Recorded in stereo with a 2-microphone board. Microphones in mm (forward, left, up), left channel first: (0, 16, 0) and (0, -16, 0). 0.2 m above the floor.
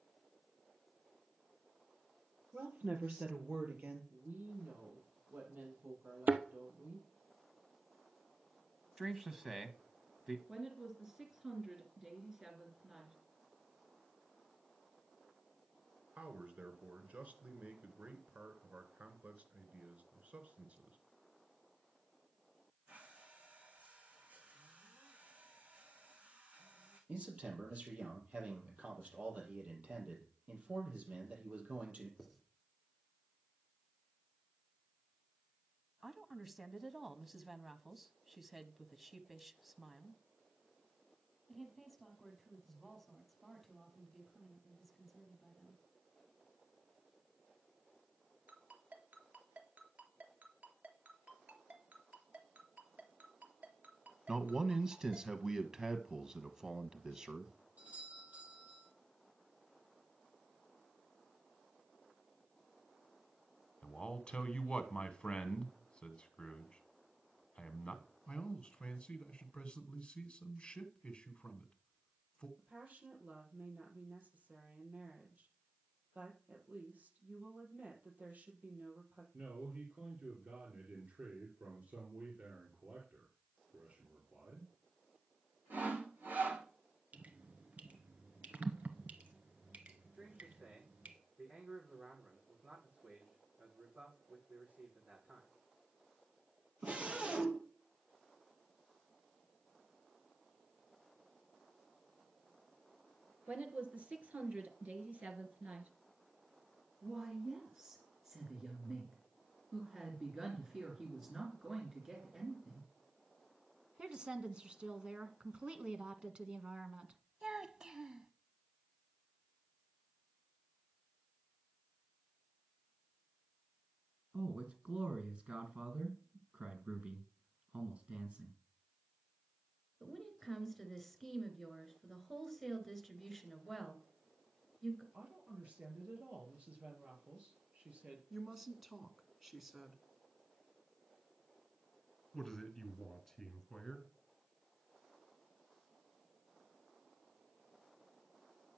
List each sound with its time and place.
2.5 s a woman speaking: 60° right (ahead or behind), 4 m; by 4.0 s 75° right (ahead or behind), 3.5 m
4.1 s a woman speaking: 70° right (ahead or behind), 7.5 m
6.3 s a thud: 75° right (ahead or behind), 1.3 m
9.0 s a man speaking: 15° right (ahead or behind), 1.1 m
10.5 s a woman speaking: 20° right (ahead or behind), 3 m
16.2 s a man speaking: 50° right (ahead or behind), 2.5 m
22.9 s breathing: 65° right (ahead or behind), 9 m
27.1 s a man speaking: 50° right (ahead or behind), 5 m
32.2 s writing: 5° right (ahead or behind), 2 m
36.0 s a woman speaking: 5° right (ahead or behind), 1.0 m
41.5 s a woman speaking: 5° right (ahead or behind), 5 m
48.5 s a ringtone: 65° right (ahead or behind), 3 m
54.3 s a man speaking: 20° right (ahead or behind), 1.1 m
57.8 s a doorbell: 55° right (ahead or behind), 8.5 m
63.8 s a man speaking: 35° left (ahead or behind), 1.2 m
68.3 s a man speaking: 35° left (ahead or behind), 1.1 m
72.6 s a woman speaking: 65° right (ahead or behind), 5.5 m
79.3 s a man speaking: 65° right (ahead or behind), 3.5 m
85.7 s sawing: 80° right, 9.5 m
87.1 s dripping: 60° right (ahead or behind), 1.3 m
90.1 s a man speaking: 60° right (ahead or behind), 10 m
96.8 s a scream: 45° right (ahead or behind), 4.5 m
103.5 s a woman speaking: 60° right (ahead or behind), 3 m
107.0 s a woman speaking: 20° right (ahead or behind), 3 m
114.0 s a woman speaking: 35° right (ahead or behind), 1.5 m
117.4 s a child speaking: 25° right (ahead or behind), 0.6 m
124.3 s a man speaking: 40° right (ahead or behind), 3 m
130.0 s a woman speaking: centre (ahead or behind), 3 m
135.1 s a woman speaking: 50° right (ahead or behind), 4.5 m
138.3 s a woman speaking: 10° right (ahead or behind), 2 m
142.3 s a man speaking: 10° left (ahead or behind), 2 m